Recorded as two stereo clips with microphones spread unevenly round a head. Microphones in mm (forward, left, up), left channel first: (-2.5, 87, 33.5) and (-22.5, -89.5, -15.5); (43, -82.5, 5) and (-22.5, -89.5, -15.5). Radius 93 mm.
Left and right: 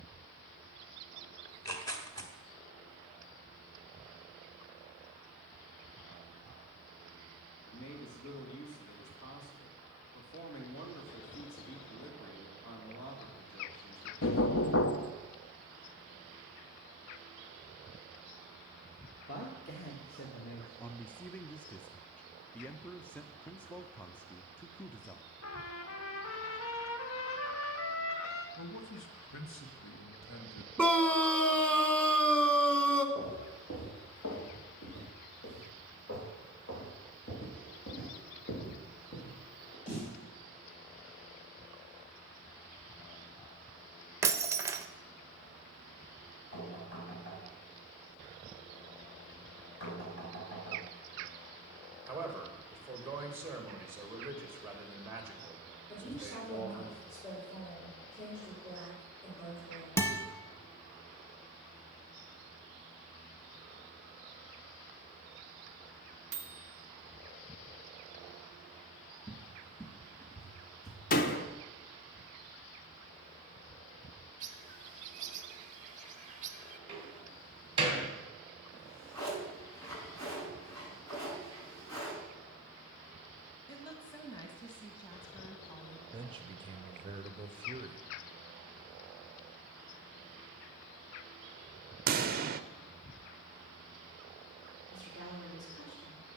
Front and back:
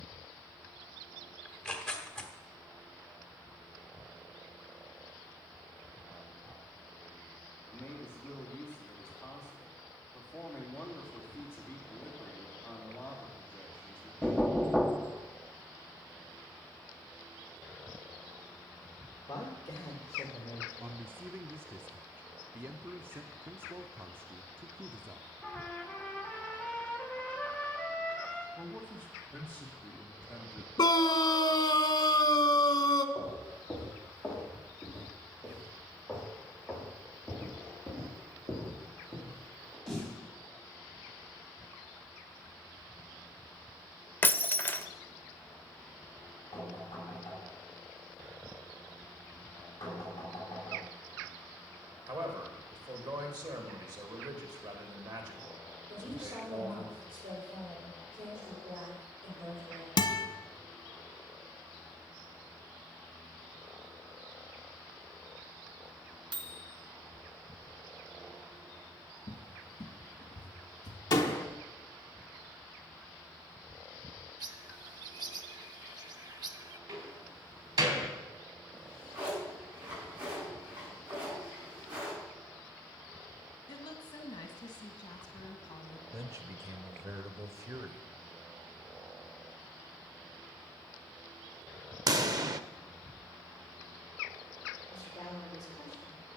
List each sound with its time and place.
1.4 s tearing paper: 60° left, 1.2 m
7.7 s a man speaking: 90° left, 2.5 m
14.2 s knocking: 95° left, 0.5 m
19.3 s a man speaking: 45° left, 1.4 m
20.8 s a man speaking: straight behind, 0.6 m
25.4 s a trumpet: 95° left, 1.1 m
28.6 s a man speaking: 100° left, 1.4 m
30.8 s a scream: straight ahead, 1.2 m
33.1 s footsteps: 90° left, 7.5 m; by 39.8 s 120° left, 4 m
39.9 s a snare drum: 130° left, 4 m
44.2 s breaking glass: 10° right, 0.6 m
46.5 s knocking: 65° left, 5.5 m
52.1 s a man speaking: 170° right, 2.5 m
55.9 s a woman speaking: 160° left, 6.5 m
60.0 s a guitar: straight ahead, 1.1 m
66.3 s a microwave: 155° right, 0.8 m
69.3 s a cupboard door: 10° left, 1.6 m
71.1 s a door slam: 40° left, 0.8 m
74.4 s a bird: 150° right, 1.0 m
76.9 s a door slam: 160° right, 3.5 m
78.7 s a drawer: 155° left, 7.5 m
83.7 s a woman speaking: 15° left, 1.6 m
86.1 s a man speaking: 150° right, 0.9 m
92.1 s a pop: 140° right, 0.7 m
94.9 s a woman speaking: 65° left, 5 m